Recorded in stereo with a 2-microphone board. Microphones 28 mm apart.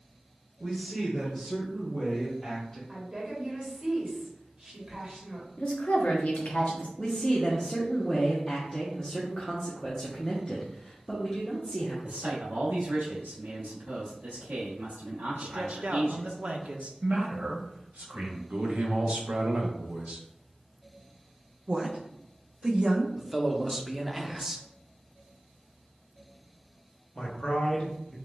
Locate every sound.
0.6 s a man speaking: centre (ahead or behind), 1.1 m; by 2.8 s 25° left (ahead or behind), 2 m
2.9 s a woman speaking: 15° right (ahead or behind), 2 m
5.6 s a woman speaking: 60° left (ahead or behind), 1.0 m
7.0 s a man speaking: 20° left (ahead or behind), 0.8 m
12.0 s a man speaking: 75° right (ahead or behind), 0.9 m
15.3 s a man speaking: 45° right (ahead or behind), 0.6 m
17.0 s a man speaking: 70° right (ahead or behind), 1.1 m
18.5 s a man speaking: 50° right (ahead or behind), 0.9 m
21.7 s a woman speaking: 35° right (ahead or behind), 0.9 m
23.2 s a man speaking: 20° right (ahead or behind), 0.7 m
27.1 s a man speaking: 45° left (ahead or behind), 1.2 m